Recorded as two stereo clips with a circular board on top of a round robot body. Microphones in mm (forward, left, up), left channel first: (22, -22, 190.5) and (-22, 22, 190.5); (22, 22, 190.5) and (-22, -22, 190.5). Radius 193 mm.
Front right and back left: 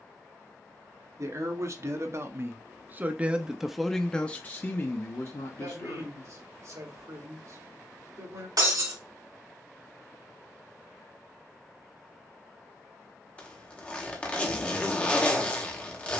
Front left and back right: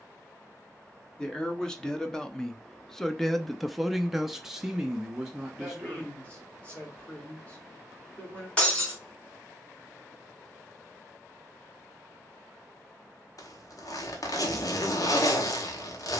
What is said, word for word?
The air was dead about me, so dead that the floating dust seemingly was not that disturbed. Means, said Prudence, that when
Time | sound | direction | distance
1.2 | a man speaking | 120° left | 1.7 m
5.6 | a man speaking | 110° left | 3 m
8.6 | breaking glass | 115° left | 3 m
13.4 | a zipper | 25° left | 1.7 m